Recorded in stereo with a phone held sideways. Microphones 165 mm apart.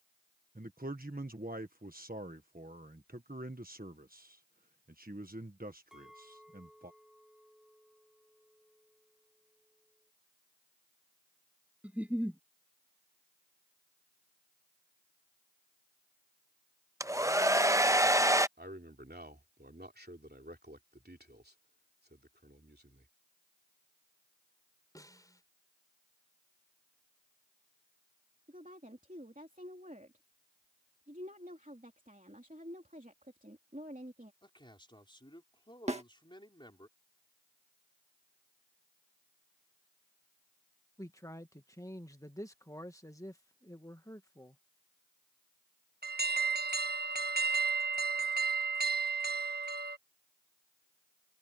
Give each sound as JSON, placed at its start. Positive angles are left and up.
{"t": 0.6, "sound": "a man speaking", "side_deg": -65}
{"t": 5.9, "sound": "a clink", "side_deg": -5}
{"t": 11.8, "sound": "a giggle", "side_deg": -10}
{"t": 17.0, "sound": "a hair dryer", "side_deg": -20}
{"t": 18.6, "sound": "a man speaking", "side_deg": -80}
{"t": 24.9, "sound": "a snare drum", "side_deg": 20}
{"t": 28.5, "sound": "a woman speaking", "side_deg": -55}
{"t": 34.4, "sound": "a man speaking", "side_deg": 30}
{"t": 35.9, "sound": "a snare drum", "side_deg": -40}
{"t": 41.0, "sound": "a man speaking", "side_deg": 20}
{"t": 46.0, "sound": "an alarm", "side_deg": -80}